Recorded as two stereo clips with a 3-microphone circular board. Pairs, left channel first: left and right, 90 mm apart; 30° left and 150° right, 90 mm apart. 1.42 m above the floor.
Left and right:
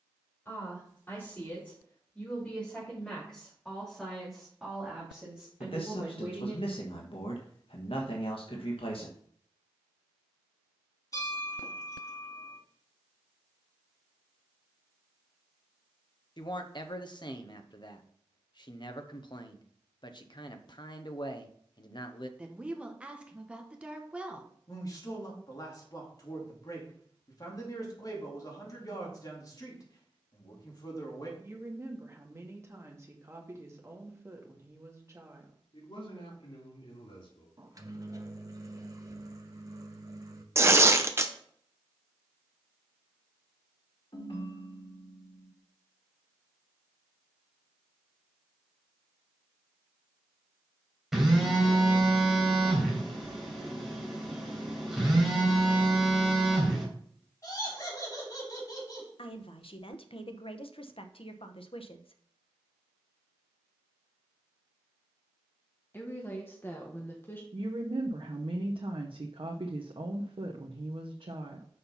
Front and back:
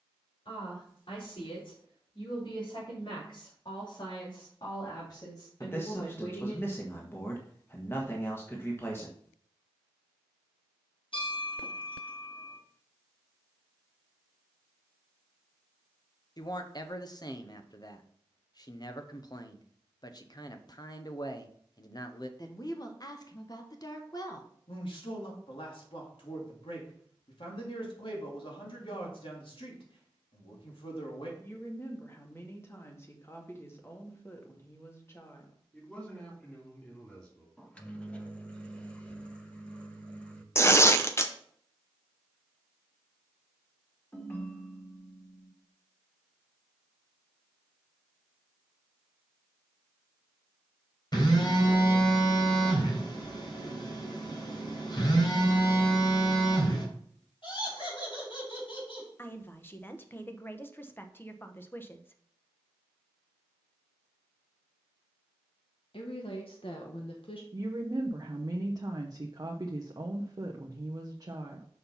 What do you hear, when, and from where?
0.5 s a woman speaking: 30° left, 4.5 m; by 6.6 s 35° right, 2 m
5.6 s a man speaking: 95° left, 1.5 m
11.1 s a bell: 40° left, 5 m
16.4 s a man speaking: 65° left, 0.9 m
22.4 s a woman speaking: 15° right, 1.3 m
24.7 s a man speaking: 45° left, 3 m
31.4 s a woman speaking: 30° right, 1.9 m
35.7 s a man speaking: 110° left, 3 m
37.6 s a microwave: 45° right, 1.0 m
40.5 s tearing paper: 30° right, 0.8 m
44.1 s a ringtone: 100° left, 1.9 m
51.1 s a phone buzzing: 5° right, 3 m
57.4 s laughter: 35° left, 5 m
59.2 s a woman speaking: 95° left, 0.9 m
65.9 s a woman speaking: 25° left, 1.3 m
67.5 s a woman speaking: 105° right, 0.9 m